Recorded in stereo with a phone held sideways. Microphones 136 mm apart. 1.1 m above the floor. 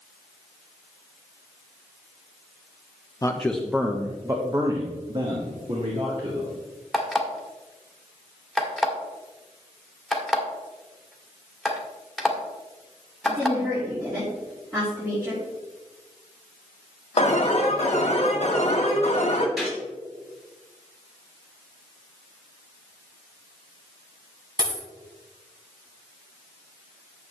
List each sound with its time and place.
3.2 s a man speaking: 25° left (ahead or behind), 0.7 m; by 6.5 s 45° right (ahead or behind), 3 m
6.9 s an alarm clock: centre (ahead or behind), 1.9 m
13.2 s a woman speaking: 20° right (ahead or behind), 3.5 m
17.2 s an alarm: 55° left (ahead or behind), 1.5 m
19.6 s a gunshot: 5° right (ahead or behind), 3 m
24.6 s a dropped coin: 30° right (ahead or behind), 3.5 m